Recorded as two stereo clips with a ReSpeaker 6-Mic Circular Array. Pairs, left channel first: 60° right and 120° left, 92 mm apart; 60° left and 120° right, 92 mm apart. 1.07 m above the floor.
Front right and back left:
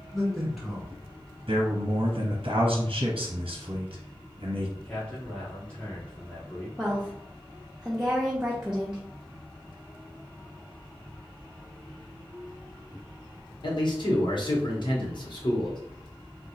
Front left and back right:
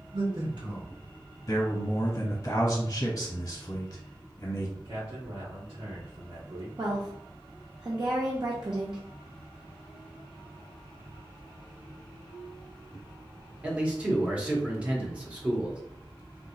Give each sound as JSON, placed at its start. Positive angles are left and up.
{"t": 0.1, "sound": "a man speaking", "azimuth_deg": -150, "distance_m": 1.8}
{"t": 1.5, "sound": "a man speaking", "azimuth_deg": 100, "distance_m": 0.8}
{"t": 4.8, "sound": "a man speaking", "azimuth_deg": -135, "distance_m": 1.5}
{"t": 6.8, "sound": "a woman speaking", "azimuth_deg": -160, "distance_m": 0.6}
{"t": 13.6, "sound": "a man speaking", "azimuth_deg": -45, "distance_m": 1.0}